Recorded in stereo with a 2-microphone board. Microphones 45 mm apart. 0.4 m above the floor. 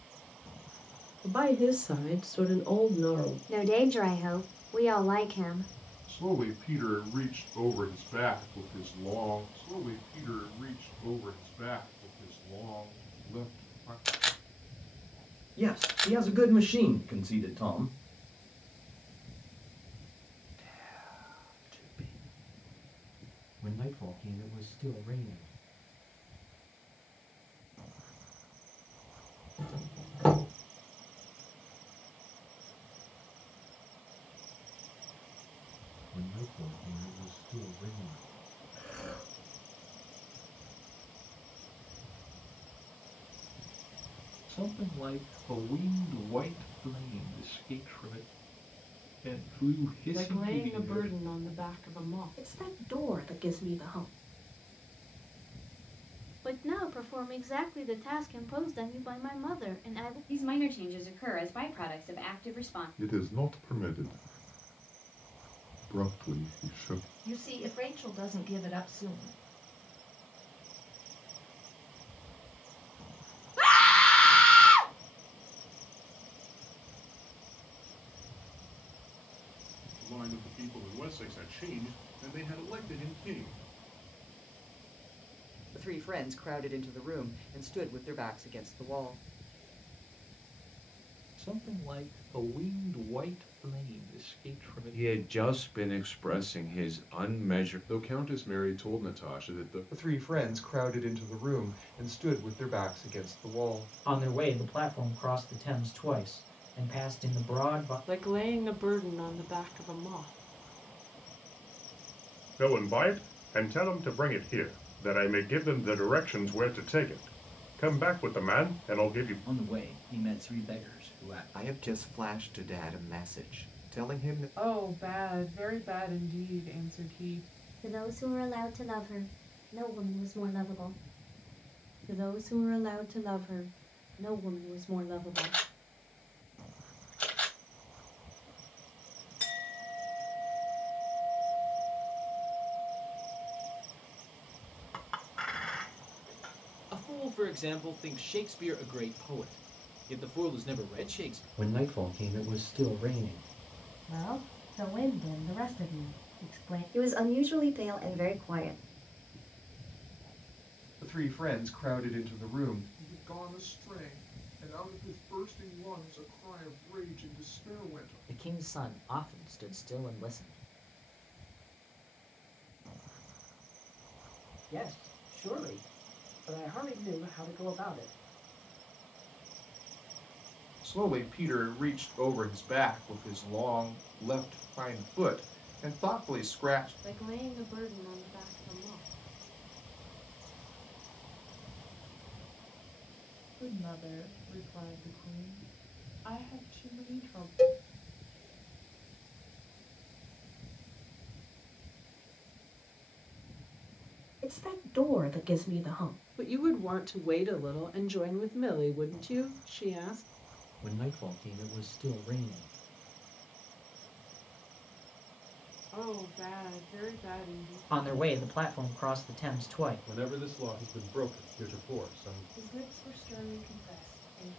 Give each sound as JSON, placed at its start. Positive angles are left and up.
{"t": 1.2, "sound": "a woman speaking", "side_deg": -45, "distance_m": 1.1}
{"t": 3.5, "sound": "a woman speaking", "side_deg": 20, "distance_m": 0.8}
{"t": 6.1, "sound": "a man speaking", "side_deg": 35, "distance_m": 3.0}
{"t": 9.5, "sound": "a man speaking", "side_deg": 50, "distance_m": 1.9}
{"t": 14.1, "sound": "a camera shutter", "side_deg": 5, "distance_m": 0.6}
{"t": 15.6, "sound": "a man speaking", "side_deg": -10, "distance_m": 1.4}
{"t": 20.6, "sound": "whispering", "side_deg": -20, "distance_m": 2.0}
{"t": 23.6, "sound": "a man speaking", "side_deg": 35, "distance_m": 3.0}
{"t": 29.6, "sound": "a doorbell", "side_deg": 20, "distance_m": 1.3}
{"t": 36.1, "sound": "a man speaking", "side_deg": -15, "distance_m": 2.5}
{"t": 38.8, "sound": "breathing", "side_deg": 25, "distance_m": 2.0}
{"t": 44.5, "sound": "a man speaking", "side_deg": 40, "distance_m": 2.5}
{"t": 50.1, "sound": "a woman speaking", "side_deg": 5, "distance_m": 2.0}
{"t": 52.4, "sound": "a woman speaking", "side_deg": -25, "distance_m": 1.4}
{"t": 56.4, "sound": "a woman speaking", "side_deg": -10, "distance_m": 0.8}
{"t": 60.3, "sound": "a woman speaking", "side_deg": 40, "distance_m": 1.6}
{"t": 63.0, "sound": "a man speaking", "side_deg": 30, "distance_m": 1.1}
{"t": 67.2, "sound": "a woman speaking", "side_deg": 25, "distance_m": 1.9}
{"t": 73.6, "sound": "a scream", "side_deg": 25, "distance_m": 0.8}
{"t": 80.0, "sound": "a man speaking", "side_deg": -20, "distance_m": 1.4}
{"t": 85.8, "sound": "a woman speaking", "side_deg": -15, "distance_m": 0.9}
{"t": 91.4, "sound": "a man speaking", "side_deg": -20, "distance_m": 0.8}
{"t": 94.9, "sound": "a man speaking", "side_deg": 5, "distance_m": 0.8}
{"t": 97.9, "sound": "a man speaking", "side_deg": 10, "distance_m": 0.9}
{"t": 99.9, "sound": "a woman speaking", "side_deg": -10, "distance_m": 1.3}
{"t": 104.0, "sound": "a man speaking", "side_deg": 15, "distance_m": 1.8}
{"t": 108.1, "sound": "a woman speaking", "side_deg": -10, "distance_m": 0.9}
{"t": 112.6, "sound": "a man speaking", "side_deg": 40, "distance_m": 1.0}
{"t": 119.5, "sound": "a man speaking", "side_deg": -10, "distance_m": 1.5}
{"t": 121.5, "sound": "a man speaking", "side_deg": -30, "distance_m": 0.9}
{"t": 124.6, "sound": "a woman speaking", "side_deg": -30, "distance_m": 1.6}
{"t": 127.8, "sound": "a woman speaking", "side_deg": -5, "distance_m": 1.4}
{"t": 132.1, "sound": "a woman speaking", "side_deg": -25, "distance_m": 1.1}
{"t": 135.3, "sound": "a camera shutter", "side_deg": 30, "distance_m": 3.0}
{"t": 139.4, "sound": "a clink", "side_deg": 40, "distance_m": 2.0}
{"t": 144.9, "sound": "a clink", "side_deg": 15, "distance_m": 0.6}
{"t": 146.9, "sound": "a man speaking", "side_deg": -15, "distance_m": 0.9}
{"t": 151.6, "sound": "a man speaking", "side_deg": -30, "distance_m": 1.4}
{"t": 154.1, "sound": "a woman speaking", "side_deg": 35, "distance_m": 3.0}
{"t": 156.9, "sound": "a woman speaking", "side_deg": -50, "distance_m": 1.1}
{"t": 161.0, "sound": "a woman speaking", "side_deg": 30, "distance_m": 3.0}
{"t": 163.0, "sound": "a woman speaking", "side_deg": 30, "distance_m": 2.5}
{"t": 168.3, "sound": "a man speaking", "side_deg": 10, "distance_m": 0.8}
{"t": 174.7, "sound": "a man speaking", "side_deg": 15, "distance_m": 2.5}
{"t": 180.8, "sound": "a man speaking", "side_deg": -15, "distance_m": 1.4}
{"t": 187.0, "sound": "a woman speaking", "side_deg": -20, "distance_m": 1.6}
{"t": 193.6, "sound": "a woman speaking", "side_deg": 35, "distance_m": 2.0}
{"t": 197.6, "sound": "a cowbell", "side_deg": 5, "distance_m": 0.8}
{"t": 204.4, "sound": "a woman speaking", "side_deg": -15, "distance_m": 2.0}
{"t": 206.4, "sound": "a woman speaking", "side_deg": 5, "distance_m": 0.7}
{"t": 210.8, "sound": "a man speaking", "side_deg": 10, "distance_m": 0.9}
{"t": 215.9, "sound": "a woman speaking", "side_deg": 15, "distance_m": 1.1}
{"t": 217.9, "sound": "a man speaking", "side_deg": 20, "distance_m": 1.1}
{"t": 220.1, "sound": "a man speaking", "side_deg": -30, "distance_m": 1.6}
{"t": 222.6, "sound": "a woman speaking", "side_deg": 45, "distance_m": 1.9}